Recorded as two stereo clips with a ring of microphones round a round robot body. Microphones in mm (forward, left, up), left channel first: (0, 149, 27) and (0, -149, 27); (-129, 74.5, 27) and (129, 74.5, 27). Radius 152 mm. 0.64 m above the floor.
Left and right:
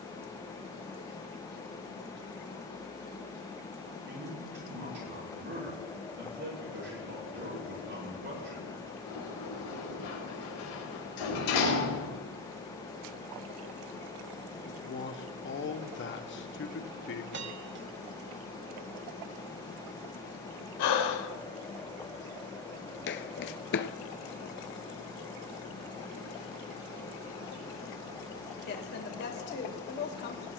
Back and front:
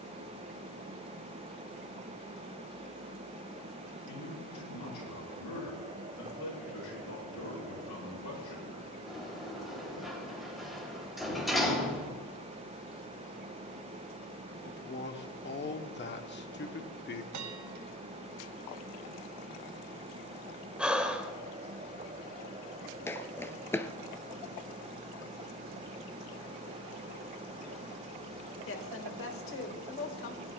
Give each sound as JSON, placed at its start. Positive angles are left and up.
{"t": 4.1, "sound": "a man speaking", "azimuth_deg": -145, "distance_m": 7.5}
{"t": 9.1, "sound": "a sliding door", "azimuth_deg": 90, "distance_m": 4.0}
{"t": 14.7, "sound": "a man speaking", "azimuth_deg": 140, "distance_m": 1.5}
{"t": 17.3, "sound": "a bell", "azimuth_deg": -35, "distance_m": 0.9}
{"t": 20.8, "sound": "breathing", "azimuth_deg": 85, "distance_m": 1.3}
{"t": 23.1, "sound": "footsteps", "azimuth_deg": 105, "distance_m": 0.7}
{"t": 28.7, "sound": "a woman speaking", "azimuth_deg": 145, "distance_m": 2.5}